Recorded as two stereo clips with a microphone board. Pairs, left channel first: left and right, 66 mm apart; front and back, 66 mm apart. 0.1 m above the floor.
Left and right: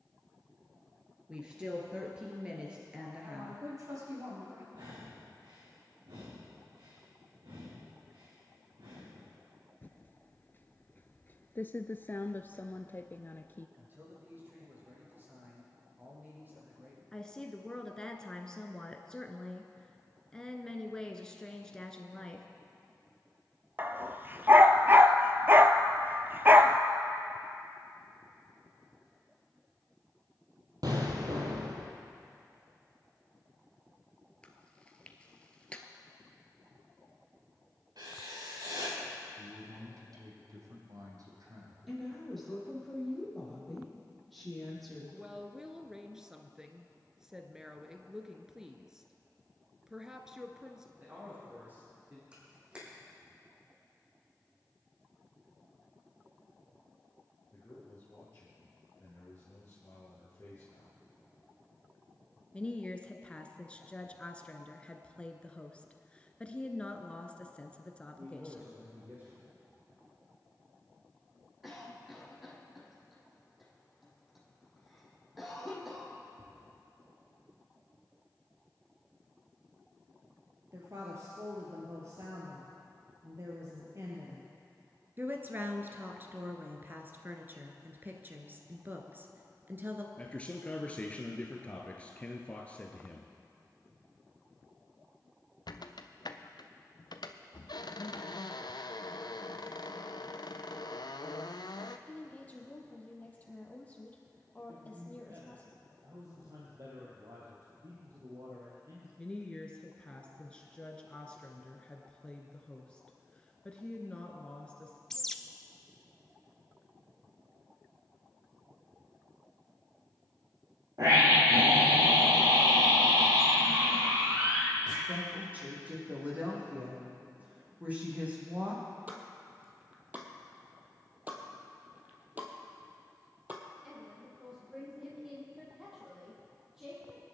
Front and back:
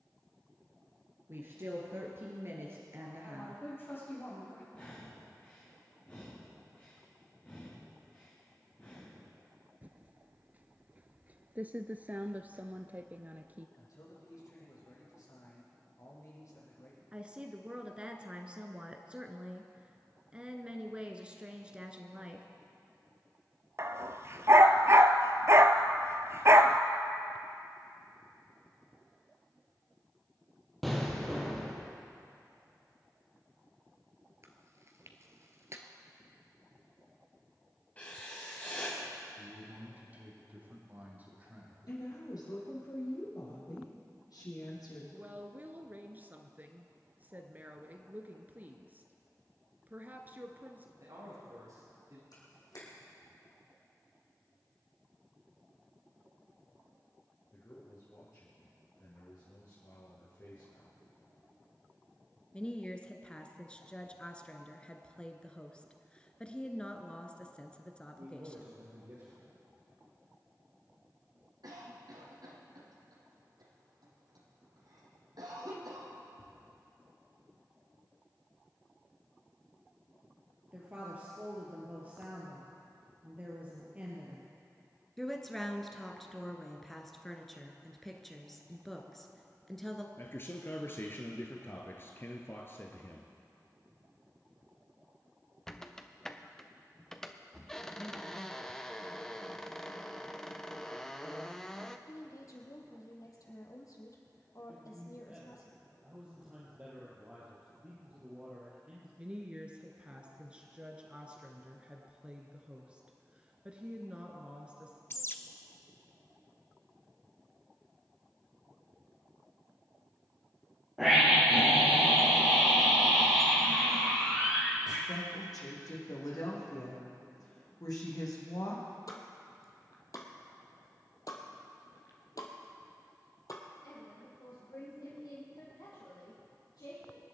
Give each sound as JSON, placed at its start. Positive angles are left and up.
{"t": 1.3, "sound": "a woman speaking", "azimuth_deg": -160, "distance_m": 1.7}
{"t": 3.2, "sound": "a woman speaking", "azimuth_deg": -60, "distance_m": 6.5}
{"t": 4.7, "sound": "breathing", "azimuth_deg": -70, "distance_m": 4.5}
{"t": 9.8, "sound": "typing on a keyboard", "azimuth_deg": 130, "distance_m": 0.6}
{"t": 13.8, "sound": "a man speaking", "azimuth_deg": -30, "distance_m": 5.0}
{"t": 17.1, "sound": "a woman speaking", "azimuth_deg": 145, "distance_m": 1.1}
{"t": 23.8, "sound": "a dog barking", "azimuth_deg": -140, "distance_m": 0.6}
{"t": 30.8, "sound": "an explosion", "azimuth_deg": -90, "distance_m": 2.5}
{"t": 34.4, "sound": "chewing", "azimuth_deg": 155, "distance_m": 1.3}
{"t": 38.0, "sound": "writing", "azimuth_deg": -70, "distance_m": 4.5}
{"t": 39.4, "sound": "a man speaking", "azimuth_deg": -120, "distance_m": 4.5}
{"t": 41.9, "sound": "a woman speaking", "azimuth_deg": 0, "distance_m": 5.0}
{"t": 45.1, "sound": "a woman speaking", "azimuth_deg": -160, "distance_m": 1.2}
{"t": 51.0, "sound": "a man speaking", "azimuth_deg": -150, "distance_m": 7.0}
{"t": 52.3, "sound": "a camera shutter", "azimuth_deg": -15, "distance_m": 5.0}
{"t": 57.5, "sound": "a man speaking", "azimuth_deg": 25, "distance_m": 4.0}
{"t": 62.5, "sound": "a woman speaking", "azimuth_deg": 45, "distance_m": 1.1}
{"t": 68.2, "sound": "a man speaking", "azimuth_deg": -145, "distance_m": 4.0}
{"t": 71.6, "sound": "a cough", "azimuth_deg": 180, "distance_m": 4.0}
{"t": 76.4, "sound": "tapping", "azimuth_deg": -110, "distance_m": 4.5}
{"t": 80.7, "sound": "a woman speaking", "azimuth_deg": -120, "distance_m": 2.5}
{"t": 85.2, "sound": "a woman speaking", "azimuth_deg": -85, "distance_m": 1.5}
{"t": 90.2, "sound": "a man speaking", "azimuth_deg": 30, "distance_m": 1.5}
{"t": 95.7, "sound": "a squeak", "azimuth_deg": 80, "distance_m": 1.2}
{"t": 102.1, "sound": "a woman speaking", "azimuth_deg": 25, "distance_m": 3.0}
{"t": 104.7, "sound": "a man speaking", "azimuth_deg": -110, "distance_m": 2.5}
{"t": 109.2, "sound": "a woman speaking", "azimuth_deg": 135, "distance_m": 1.5}
{"t": 115.1, "sound": "a bird", "azimuth_deg": 15, "distance_m": 0.8}
{"t": 121.0, "sound": "a scream", "azimuth_deg": -100, "distance_m": 5.0}
{"t": 125.1, "sound": "a woman speaking", "azimuth_deg": -25, "distance_m": 4.5}
{"t": 129.1, "sound": "a pop", "azimuth_deg": -25, "distance_m": 1.8}
{"t": 133.8, "sound": "a woman speaking", "azimuth_deg": -10, "distance_m": 4.0}